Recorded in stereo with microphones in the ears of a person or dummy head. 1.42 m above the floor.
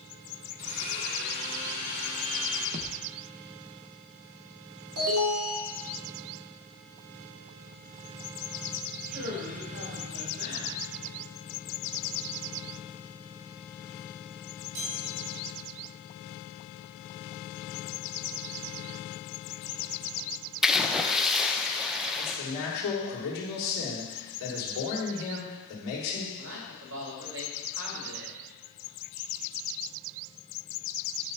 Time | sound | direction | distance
0.6 | a blender | 60° right (ahead or behind) | 2.5 m
2.7 | a thud | 25° right (ahead or behind) | 0.8 m
5.0 | an alarm | 80° right | 3 m
9.1 | a man speaking | 70° right (ahead or behind) | 3 m
14.8 | a chime | 60° right (ahead or behind) | 4.5 m
20.6 | a splash | centre (ahead or behind) | 0.6 m
22.2 | a man speaking | 75° left (ahead or behind) | 3 m
26.4 | a man speaking | 70° right (ahead or behind) | 3 m